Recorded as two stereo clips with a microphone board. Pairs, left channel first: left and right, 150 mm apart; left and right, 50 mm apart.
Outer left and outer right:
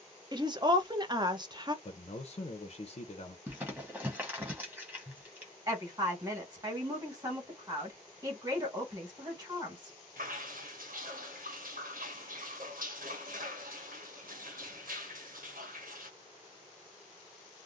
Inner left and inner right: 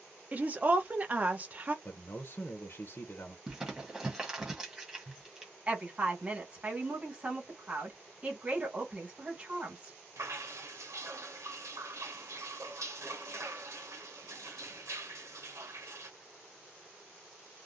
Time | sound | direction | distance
0.3 | a woman speaking | 30° right (ahead or behind) | 0.8 m
1.9 | a man speaking | 50° left (ahead or behind) | 0.7 m
3.5 | crumpling | 15° right (ahead or behind) | 1.3 m
5.7 | a woman speaking | 25° right (ahead or behind) | 2.0 m
10.2 | dripping | 85° right | 1.2 m